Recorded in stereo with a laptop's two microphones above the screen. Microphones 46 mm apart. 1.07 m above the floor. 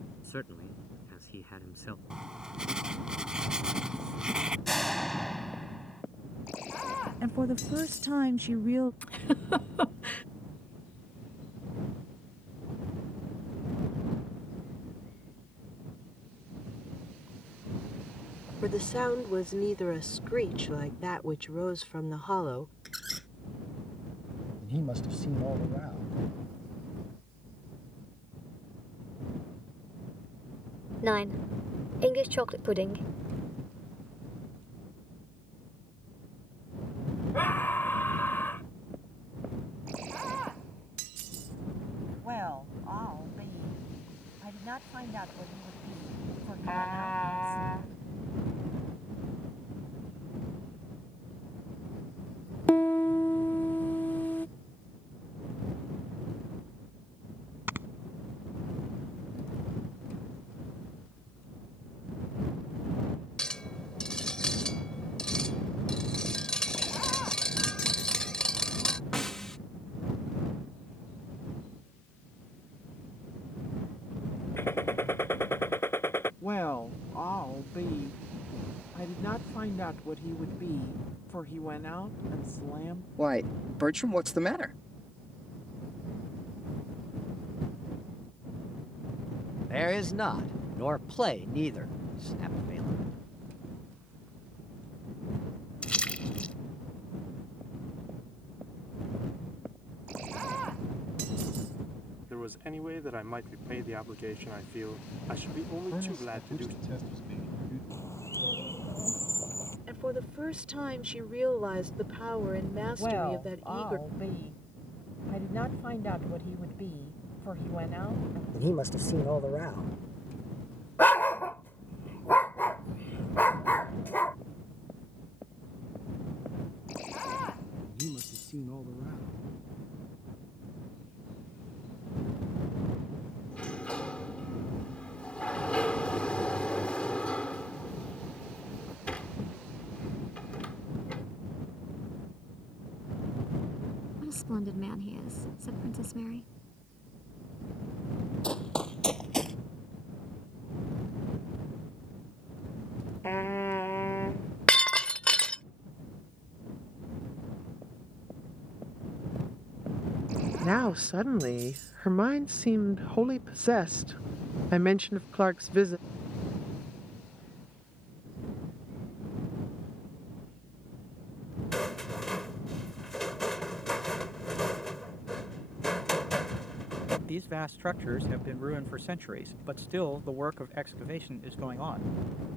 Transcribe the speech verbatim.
certainly as he had himself. And for the first time, she real. For the sound was neither a screech like that which rose from the hollow. He must have seen all around. Nine. English chocolate pudding. Well, I'll be. I did not find out what he would be for your house. Well, I'll be. I did not find out what he would be, for he went out and slammed. Why, Bertram, what's the matter? There is not, nor play neither, snapped Phelan. Was any way that I might repay the obligation I feel, I should be only too glad to do it. And for the first time, she realized the power and mastery well, of that eager. I'll be. I did not find out what he would be, for he went out. And he must have seen all the row. He must have seen all the row. Splendid man he is, said Princess Mary. Now, suddenly, her mind seemed wholly possessed. I mentioned of Clark's visit. These vast structures have been ruined for centuries, but still the work of excavation is going on.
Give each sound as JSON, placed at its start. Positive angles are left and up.
{"t": 0.2, "sound": "a man speaking", "side_deg": 60}
{"t": 2.1, "sound": "writing", "side_deg": -20}
{"t": 4.7, "sound": "a door slam", "side_deg": 0}
{"t": 7.2, "sound": "a woman speaking", "side_deg": -65}
{"t": 9.0, "sound": "a giggle", "side_deg": 40}
{"t": 18.6, "sound": "a woman speaking", "side_deg": 25}
{"t": 22.9, "sound": "a squeak", "side_deg": 0}
{"t": 24.6, "sound": "a man speaking", "side_deg": -10}
{"t": 31.0, "sound": "a woman speaking", "side_deg": -40}
{"t": 37.3, "sound": "a scream", "side_deg": 45}
{"t": 42.2, "sound": "a woman speaking", "side_deg": -50}
{"t": 46.6, "sound": "a trumpet", "side_deg": 25}
{"t": 52.7, "sound": "a piano", "side_deg": 40}
{"t": 57.7, "sound": "snoring", "side_deg": -50}
{"t": 63.4, "sound": "a clink", "side_deg": 20}
{"t": 69.1, "sound": "a snare drum", "side_deg": 15}
{"t": 74.6, "sound": "a gunshot", "side_deg": 65}
{"t": 76.4, "sound": "a woman speaking", "side_deg": 55}
{"t": 83.2, "sound": "a man speaking", "side_deg": -15}
{"t": 89.7, "sound": "a man speaking", "side_deg": 20}
{"t": 95.8, "sound": "a splash", "side_deg": 20}
{"t": 102.3, "sound": "a man speaking", "side_deg": -50}
{"t": 105.7, "sound": "a man speaking", "side_deg": 25}
{"t": 107.9, "sound": "a bird", "side_deg": 85}
{"t": 109.9, "sound": "a woman speaking", "side_deg": -20}
{"t": 113.0, "sound": "a woman speaking", "side_deg": 40}
{"t": 118.5, "sound": "a man speaking", "side_deg": 75}
{"t": 121.0, "sound": "a dog barking", "side_deg": 50}
{"t": 127.9, "sound": "a man speaking", "side_deg": 5}
{"t": 133.5, "sound": "a sliding door", "side_deg": 30}
{"t": 139.1, "sound": "a sliding door", "side_deg": 30}
{"t": 144.2, "sound": "a woman speaking", "side_deg": 5}
{"t": 148.4, "sound": "running footsteps", "side_deg": 25}
{"t": 153.2, "sound": "a trumpet", "side_deg": 65}
{"t": 154.7, "sound": "breaking glass", "side_deg": 20}
{"t": 160.5, "sound": "a woman speaking", "side_deg": -30}
{"t": 171.7, "sound": "a rattle", "side_deg": 5}
{"t": 177.3, "sound": "a man speaking", "side_deg": -50}